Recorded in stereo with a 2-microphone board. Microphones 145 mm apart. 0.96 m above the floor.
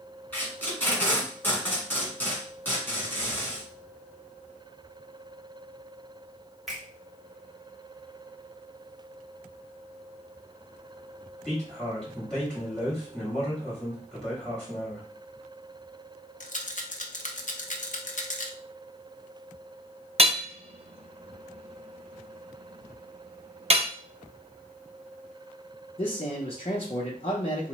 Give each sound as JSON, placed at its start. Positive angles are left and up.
{"t": 0.3, "sound": "tape being pulled", "side_deg": 15, "distance_m": 1.8}
{"t": 6.7, "sound": "a finger snap", "side_deg": 0, "distance_m": 1.4}
{"t": 11.4, "sound": "a man speaking", "side_deg": 5, "distance_m": 1.8}
{"t": 16.4, "sound": "a rattle", "side_deg": 60, "distance_m": 0.5}
{"t": 20.2, "sound": "hammering", "side_deg": -45, "distance_m": 0.5}
{"t": 26.0, "sound": "a man speaking", "side_deg": 45, "distance_m": 0.7}